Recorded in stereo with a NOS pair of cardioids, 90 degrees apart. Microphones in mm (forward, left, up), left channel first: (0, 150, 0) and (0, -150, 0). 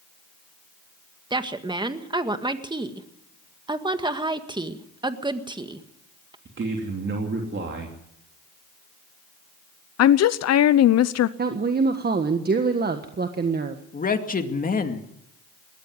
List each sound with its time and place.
1.3 s a woman speaking: 15° right, 1.8 m
6.5 s a man speaking: 40° right, 3 m
10.0 s a woman speaking: 60° left, 0.8 m
11.4 s a woman speaking: 30° right, 1.5 m
13.9 s a man speaking: 30° left, 2 m